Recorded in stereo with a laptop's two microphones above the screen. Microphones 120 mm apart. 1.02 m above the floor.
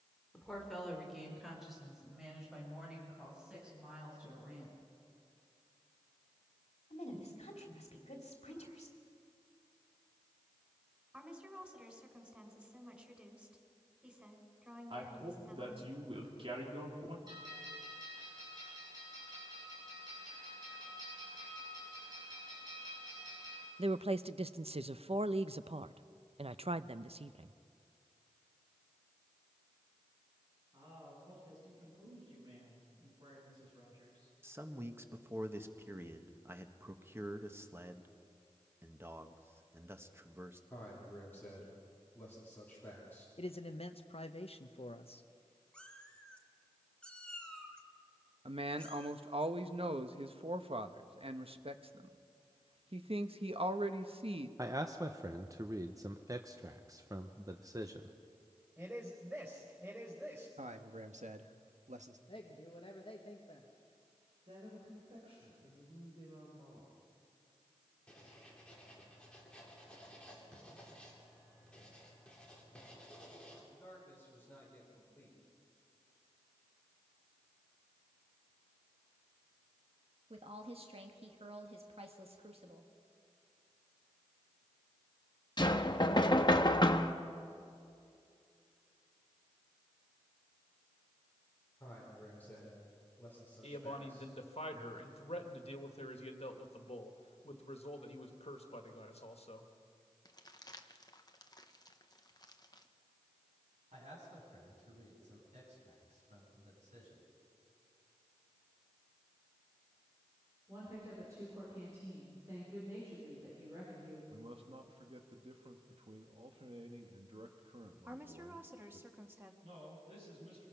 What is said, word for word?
The poor fellow regained consciousness and managed by morning to crawl six miles to a ramp. The men in this country must be good sprinters. Are Mister Rossiter's circumstances so much reduced? He said, drawing I near to hope Missus that Emily. you will carry your point. They were placed at distances of four leagues apart, and I tried them this evening. Ah, what has improved you, ma'am? Inquired Missus Rogers. Some weeks before this period, I had procured a sled and dogs, and thus traversed. Hi, Graham said. Less such facts. It is an immense privation for us. A man almost always knows his forefathers and respects them. He thinks he already sees. I asked my friend to read some extracts from the decision. It is this. It is this. Hi, Graham said. Less. They can do whatever they think best. That of a confectioner in the Rue des Lombards. The darkness was not yet complete. With all his strength, he hurled his priceless crucible. Hi, Graham said. Less such Eabani then defied her and threatened to deal with her as he had dealt with the bull, with the result that he was cursed by the goddess also. I asked my friend to read some extracts from the decision. One picked up a two-quart canteen, saying good-naturedly that he reckoned he was... We must not forget the difference between alternating and direct current, my Are Mister boy. Rossiter's circumstances... No, this is Mister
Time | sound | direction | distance
0.3 | a woman speaking | 5° left (ahead or behind) | 2.5 m
6.9 | a woman speaking | 70° left (ahead or behind) | 2.5 m
11.1 | a woman speaking | 10° right (ahead or behind) | 4 m
14.9 | a woman speaking | 50° right (ahead or behind) | 3 m
17.3 | a bell | 35° right (ahead or behind) | 7.5 m
23.8 | a woman speaking | 55° right (ahead or behind) | 0.6 m
30.7 | a man speaking | 35° right (ahead or behind) | 8 m
34.4 | a man speaking | 20° right (ahead or behind) | 1.4 m
40.7 | a man speaking | 15° left (ahead or behind) | 3 m
43.4 | a man speaking | 55° left (ahead or behind) | 0.8 m
45.7 | a cat meowing | 10° left (ahead or behind) | 1.4 m
48.5 | a man speaking | 55° right (ahead or behind) | 1.0 m
54.6 | a man speaking | 30° right (ahead or behind) | 0.8 m
58.8 | a man speaking | 15° right (ahead or behind) | 4 m
60.6 | a man speaking | 85° right | 1.1 m
62.3 | a man speaking | 45° left (ahead or behind) | 1.1 m
64.5 | a woman speaking | 50° right (ahead or behind) | 3.5 m
68.1 | writing | 10° left (ahead or behind) | 2.5 m
73.7 | a man speaking | 15° left (ahead or behind) | 4 m
80.3 | a woman speaking | 55° right (ahead or behind) | 1.2 m
85.6 | knocking | 40° left (ahead or behind) | 0.6 m
91.8 | a man speaking | 15° left (ahead or behind) | 4 m
93.6 | a man speaking | 60° left (ahead or behind) | 1.8 m
100.2 | crumpling | 35° left (ahead or behind) | 0.9 m
103.9 | a man speaking | 75° right (ahead or behind) | 7.5 m
110.7 | a woman speaking | 25° right (ahead or behind) | 4 m
114.3 | a man speaking | 55° right (ahead or behind) | 1.1 m
118.1 | a woman speaking | 20° right (ahead or behind) | 1.8 m
119.6 | a man speaking | 55° right (ahead or behind) | 7 m